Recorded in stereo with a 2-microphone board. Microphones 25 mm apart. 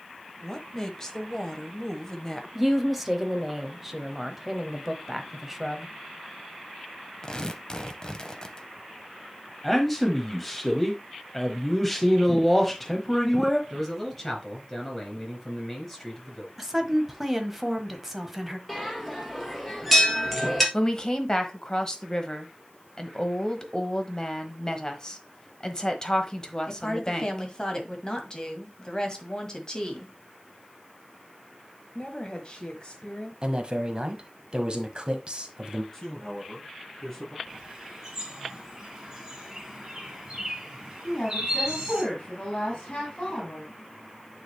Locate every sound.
0.4 s a woman speaking: 20° left (ahead or behind), 0.9 m
2.5 s a woman speaking: 5° right (ahead or behind), 1.0 m
7.2 s tearing paper: 25° left (ahead or behind), 0.7 m
9.6 s a man speaking: centre (ahead or behind), 1.0 m
13.7 s a man speaking: 10° left (ahead or behind), 4 m
16.6 s a woman speaking: 10° right (ahead or behind), 1.3 m
18.7 s a bell: 5° left (ahead or behind), 1.8 m
20.7 s a woman speaking: 25° left (ahead or behind), 1.2 m
26.7 s a woman speaking: 30° left (ahead or behind), 1.8 m
31.9 s a woman speaking: 30° left (ahead or behind), 1.2 m
33.4 s a man speaking: 40° right (ahead or behind), 1.4 m
35.9 s a man speaking: 15° left (ahead or behind), 5.5 m
37.5 s a bird: 25° right (ahead or behind), 2 m
41.0 s a woman speaking: 50° left (ahead or behind), 2.5 m